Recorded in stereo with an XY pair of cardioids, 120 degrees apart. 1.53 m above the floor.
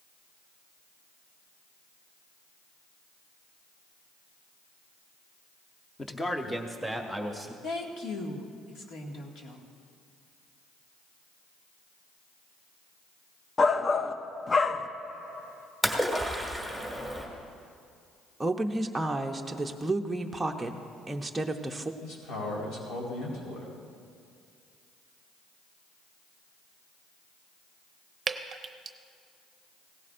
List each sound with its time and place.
6.0 s a man speaking: 20° left, 1.0 m; by 7.5 s 5° left, 2.5 m
7.6 s a woman speaking: 60° left, 2.0 m
13.6 s a shout: 25° left, 0.5 m
15.8 s a splash: 5° left, 1.9 m
18.4 s a woman speaking: 10° right, 0.6 m
22.0 s a man speaking: 70° left, 4 m
28.3 s dripping: 30° right, 0.7 m